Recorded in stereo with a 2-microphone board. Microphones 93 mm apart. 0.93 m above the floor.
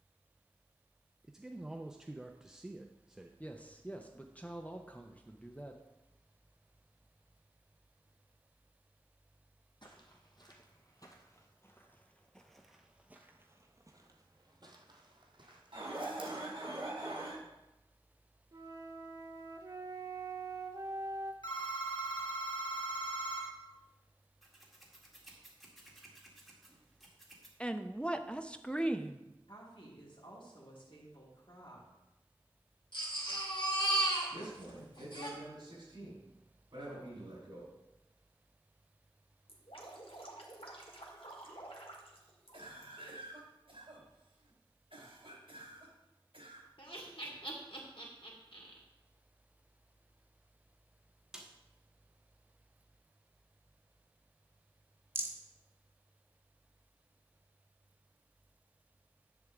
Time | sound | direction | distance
1.2 | a man speaking | 5° right (ahead or behind) | 0.5 m
3.4 | a man speaking | 15° left (ahead or behind) | 0.6 m
9.8 | footsteps | 55° left (ahead or behind) | 1.8 m
15.7 | an alarm | 70° right (ahead or behind) | 5 m
18.5 | a flute | 40° right (ahead or behind) | 0.8 m
21.4 | a phone ringing | 60° left (ahead or behind) | 1.2 m
24.4 | scissors | centre (ahead or behind) | 2 m
27.6 | a woman speaking | 10° left (ahead or behind) | 0.6 m
29.5 | a woman speaking | 60° left (ahead or behind) | 2.5 m
32.9 | a baby crying | 55° left (ahead or behind) | 3 m
34.3 | a man speaking | 55° right (ahead or behind) | 5.5 m
39.5 | dripping | 85° left | 1.7 m
42.5 | a cough | 70° right (ahead or behind) | 4 m
46.8 | laughter | 75° left (ahead or behind) | 2.5 m
51.3 | a snare drum | 5° right (ahead or behind) | 1.6 m
55.1 | a rattle | 25° right (ahead or behind) | 1.2 m